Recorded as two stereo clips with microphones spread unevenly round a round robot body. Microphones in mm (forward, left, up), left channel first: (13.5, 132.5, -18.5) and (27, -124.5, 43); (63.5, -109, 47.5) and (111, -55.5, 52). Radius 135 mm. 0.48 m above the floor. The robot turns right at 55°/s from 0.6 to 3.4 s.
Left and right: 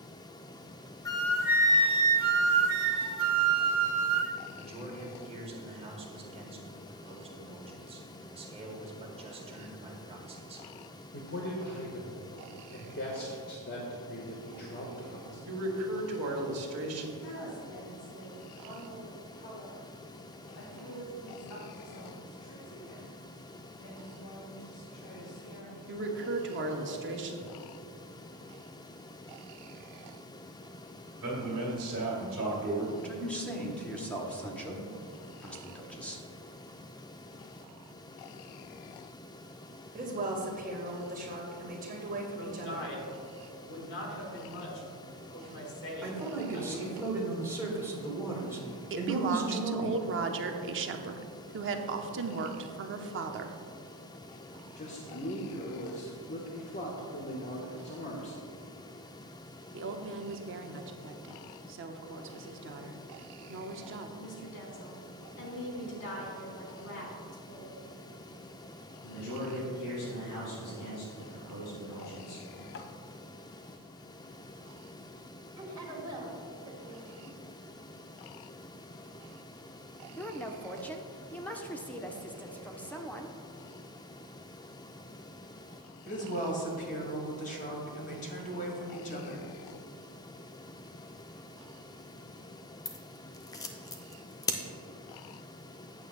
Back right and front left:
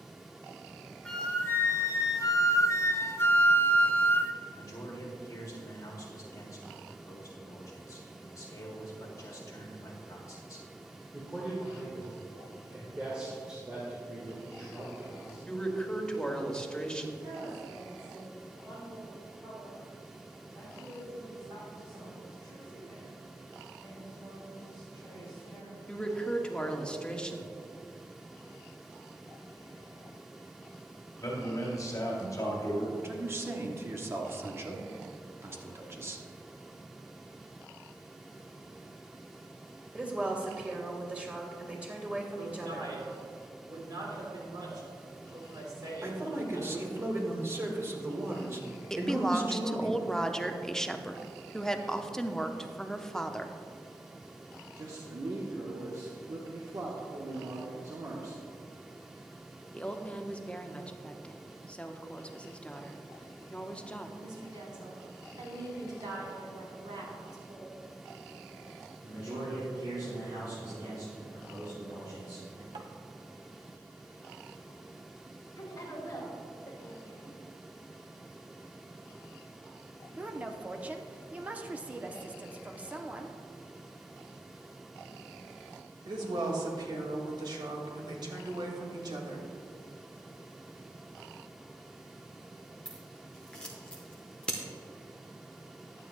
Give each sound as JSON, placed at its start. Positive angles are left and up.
{"t": 1.1, "sound": "a flute", "azimuth_deg": 155, "distance_m": 0.7}
{"t": 4.5, "sound": "a man speaking", "azimuth_deg": -160, "distance_m": 1.9}
{"t": 11.1, "sound": "a man speaking", "azimuth_deg": 125, "distance_m": 1.4}
{"t": 15.5, "sound": "a man speaking", "azimuth_deg": -55, "distance_m": 1.9}
{"t": 17.2, "sound": "a woman speaking", "azimuth_deg": 95, "distance_m": 2.5}
{"t": 18.6, "sound": "a woman speaking", "azimuth_deg": 130, "distance_m": 3.5}
{"t": 20.6, "sound": "a woman speaking", "azimuth_deg": 105, "distance_m": 3.0}
{"t": 25.9, "sound": "a man speaking", "azimuth_deg": -75, "distance_m": 1.2}
{"t": 31.2, "sound": "a man speaking", "azimuth_deg": -130, "distance_m": 2.0}
{"t": 32.9, "sound": "a man speaking", "azimuth_deg": 35, "distance_m": 1.4}
{"t": 39.9, "sound": "a woman speaking", "azimuth_deg": -25, "distance_m": 3.0}
{"t": 42.4, "sound": "a man speaking", "azimuth_deg": 65, "distance_m": 2.5}
{"t": 46.0, "sound": "a man speaking", "azimuth_deg": 0, "distance_m": 2.5}
{"t": 48.9, "sound": "a woman speaking", "azimuth_deg": -60, "distance_m": 0.8}
{"t": 54.8, "sound": "a man speaking", "azimuth_deg": 70, "distance_m": 1.0}
{"t": 59.7, "sound": "a woman speaking", "azimuth_deg": -80, "distance_m": 0.9}
{"t": 64.2, "sound": "a woman speaking", "azimuth_deg": 55, "distance_m": 3.5}
{"t": 69.0, "sound": "a man speaking", "azimuth_deg": 90, "distance_m": 3.5}
{"t": 72.8, "sound": "tapping", "azimuth_deg": 50, "distance_m": 0.8}
{"t": 75.6, "sound": "a woman speaking", "azimuth_deg": -170, "distance_m": 2.5}
{"t": 80.2, "sound": "a woman speaking", "azimuth_deg": 85, "distance_m": 0.7}
{"t": 86.0, "sound": "a woman speaking", "azimuth_deg": 40, "distance_m": 2.0}
{"t": 92.8, "sound": "scissors", "azimuth_deg": 155, "distance_m": 0.7}